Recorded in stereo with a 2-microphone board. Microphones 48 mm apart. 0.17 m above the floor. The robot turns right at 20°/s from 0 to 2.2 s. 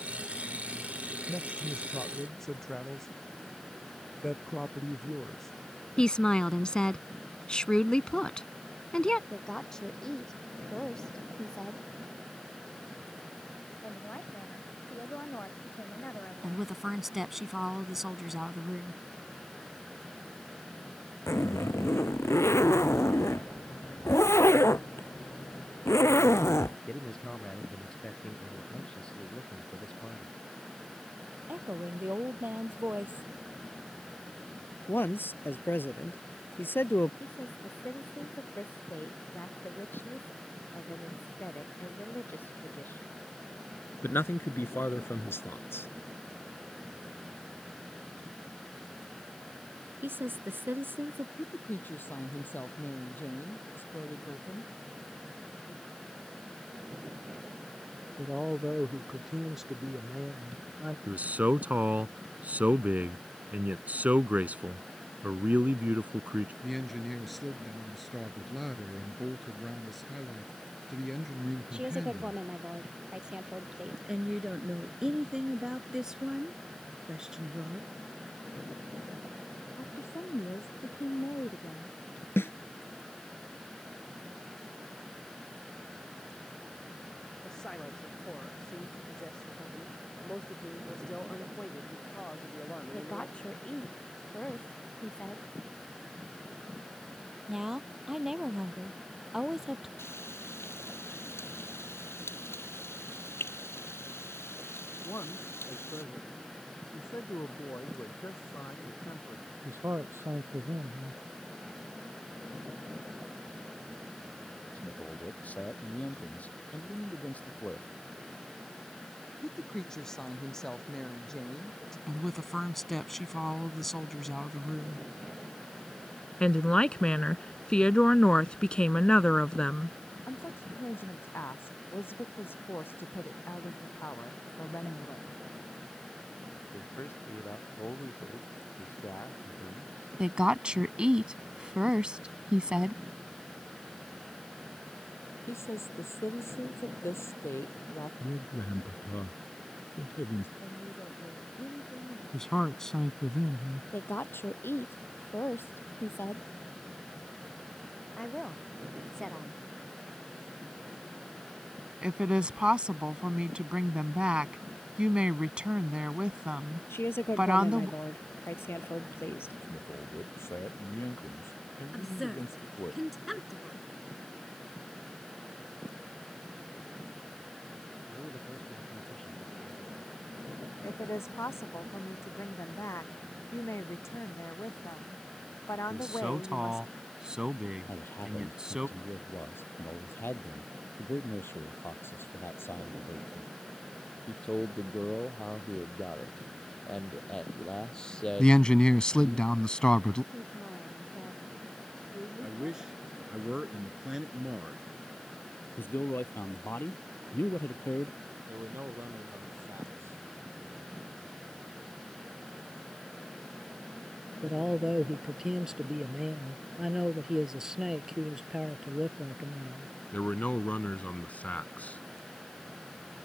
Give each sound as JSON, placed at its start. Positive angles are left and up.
{"t": 1.3, "sound": "a man speaking", "side_deg": 25}
{"t": 6.0, "sound": "a woman speaking", "side_deg": 20}
{"t": 9.3, "sound": "a woman speaking", "side_deg": 10}
{"t": 13.8, "sound": "a woman speaking", "side_deg": 35}
{"t": 16.4, "sound": "a woman speaking", "side_deg": -5}
{"t": 21.3, "sound": "a zipper", "side_deg": 85}
{"t": 26.9, "sound": "a man speaking", "side_deg": 20}
{"t": 31.5, "sound": "a woman speaking", "side_deg": -40}
{"t": 34.9, "sound": "a man speaking", "side_deg": 50}
{"t": 37.2, "sound": "a woman speaking", "side_deg": 50}
{"t": 44.0, "sound": "a man speaking", "side_deg": 60}
{"t": 50.0, "sound": "a woman speaking", "side_deg": -50}
{"t": 51.4, "sound": "a woman speaking", "side_deg": 45}
{"t": 58.2, "sound": "a man speaking", "side_deg": -5}
{"t": 61.1, "sound": "a man speaking", "side_deg": -35}
{"t": 66.6, "sound": "a man speaking", "side_deg": 0}
{"t": 71.7, "sound": "a woman speaking", "side_deg": -20}
{"t": 74.1, "sound": "a woman speaking", "side_deg": -15}
{"t": 79.8, "sound": "a woman speaking", "side_deg": 80}
{"t": 82.4, "sound": "a snare drum", "side_deg": 60}
{"t": 87.4, "sound": "a man speaking", "side_deg": 15}
{"t": 92.9, "sound": "a woman speaking", "side_deg": 25}
{"t": 97.5, "sound": "a woman speaking", "side_deg": -10}
{"t": 100.0, "sound": "frying", "side_deg": 65}
{"t": 105.0, "sound": "a man speaking", "side_deg": 65}
{"t": 109.7, "sound": "a man speaking", "side_deg": -60}
{"t": 114.8, "sound": "a man speaking", "side_deg": 35}
{"t": 119.4, "sound": "a woman speaking", "side_deg": 10}
{"t": 122.1, "sound": "a woman speaking", "side_deg": 5}
{"t": 126.4, "sound": "a woman speaking", "side_deg": 20}
{"t": 130.3, "sound": "a woman speaking", "side_deg": 50}
{"t": 136.7, "sound": "a man speaking", "side_deg": 60}
{"t": 140.2, "sound": "a woman speaking", "side_deg": -20}
{"t": 145.5, "sound": "a woman speaking", "side_deg": 70}
{"t": 148.2, "sound": "a man speaking", "side_deg": 55}
{"t": 150.6, "sound": "a woman speaking", "side_deg": 40}
{"t": 152.3, "sound": "a man speaking", "side_deg": 10}
{"t": 153.9, "sound": "a woman speaking", "side_deg": 55}
{"t": 158.2, "sound": "a woman speaking", "side_deg": 10}
{"t": 162.0, "sound": "a woman speaking", "side_deg": -25}
{"t": 166.9, "sound": "a woman speaking", "side_deg": 60}
{"t": 169.6, "sound": "a man speaking", "side_deg": 60}
{"t": 171.9, "sound": "a woman speaking", "side_deg": 0}
{"t": 178.1, "sound": "a man speaking", "side_deg": 15}
{"t": 180.8, "sound": "a woman speaking", "side_deg": 75}
{"t": 185.9, "sound": "a man speaking", "side_deg": -15}
{"t": 187.9, "sound": "a man speaking", "side_deg": 55}
{"t": 194.3, "sound": "a man speaking", "side_deg": 20}
{"t": 198.4, "sound": "a man speaking", "side_deg": 20}
{"t": 200.3, "sound": "a woman speaking", "side_deg": 20}
{"t": 202.4, "sound": "a man speaking", "side_deg": -15}
{"t": 205.8, "sound": "a man speaking", "side_deg": 50}
{"t": 208.5, "sound": "a man speaking", "side_deg": -60}
{"t": 214.4, "sound": "a man speaking", "side_deg": -15}
{"t": 220.1, "sound": "a man speaking", "side_deg": 35}